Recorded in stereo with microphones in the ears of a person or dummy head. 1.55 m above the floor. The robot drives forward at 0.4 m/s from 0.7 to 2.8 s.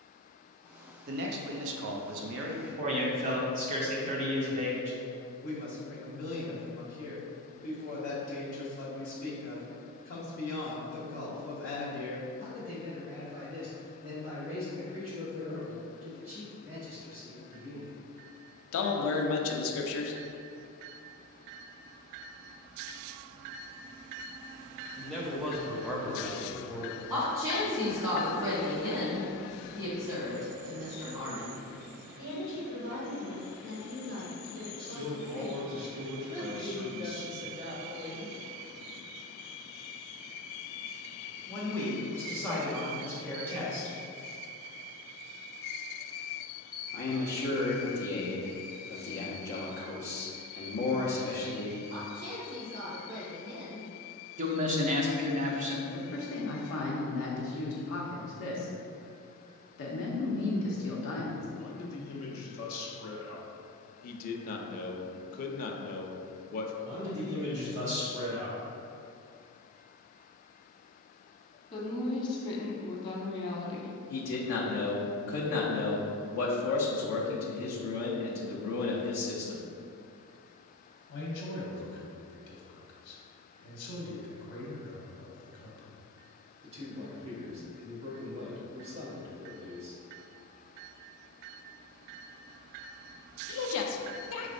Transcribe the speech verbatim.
The next witness called was Mary. Poor young fellow, scarcely thirty years of age. We must bring a million of them up here, before that danger flood we speak of comes beyond the Gulf of Anamir. How could they better ratify this than by raising the creature of their own to the chief magistracy of the Union? Donald learned much of the scriptures. He never was for barbarizing the poor. Off chance he's got a friend again, he observed to Mister Harmon. The energy provided by the plant united to give it shape. Still all are distinguished by a certain... justice adaptally. One week was decided on for this pair test. I am assured of the aid of the angelic hosts, and more especially... Off chance he's got a friend again. Gilgamesh then asked Queen Matherson. The first thing I find in that disused pocket is this. That men who mean to steal diamonds... Why did the image thus spread out? He did not know, could not know, what... Why did the image thus spread out? Suddenly smitten with unreality. He did not know, could not know, what force was working to his ruin and to the ruin of his system. I enjoy overcoming the difficulties, and so did the greater number of the company. The two black figures in the broken light were silent for a place. You just... that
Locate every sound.
1.1 s a man speaking: 50° right (ahead or behind), 0.6 m; by 2.7 s 60° right (ahead or behind), 0.6 m
2.8 s a man speaking: 40° right (ahead or behind), 0.7 m
5.4 s a woman speaking: 50° left (ahead or behind), 1.2 m
12.4 s a man speaking: 10° right (ahead or behind), 1.5 m
18.7 s a man speaking: 80° left, 0.6 m
25.0 s a man speaking: 5° right (ahead or behind), 0.8 m
27.1 s a woman speaking: 15° right (ahead or behind), 1.6 m
32.2 s a woman speaking: 50° right (ahead or behind), 1.7 m
34.8 s a man speaking: centre (ahead or behind), 1.1 m
36.3 s a woman speaking: 20° right (ahead or behind), 1.9 m
41.5 s a man speaking: 15° left (ahead or behind), 0.7 m
46.9 s a man speaking: 50° left (ahead or behind), 0.9 m
51.9 s a woman speaking: 80° right, 0.9 m
54.4 s a man speaking: 45° right (ahead or behind), 0.5 m
55.9 s a man speaking: 65° left (ahead or behind), 0.9 m
61.6 s a man speaking: 70° left (ahead or behind), 0.9 m
64.0 s a man speaking: 50° left (ahead or behind), 0.6 m
66.8 s a man speaking: 35° right (ahead or behind), 1.5 m
71.7 s a woman speaking: 25° left (ahead or behind), 0.8 m
74.1 s a man speaking: 55° left (ahead or behind), 0.8 m
81.1 s a man speaking: 70° left (ahead or behind), 1.0 m
86.6 s a man speaking: 30° right (ahead or behind), 1.1 m
93.5 s a woman speaking: 75° left (ahead or behind), 0.6 m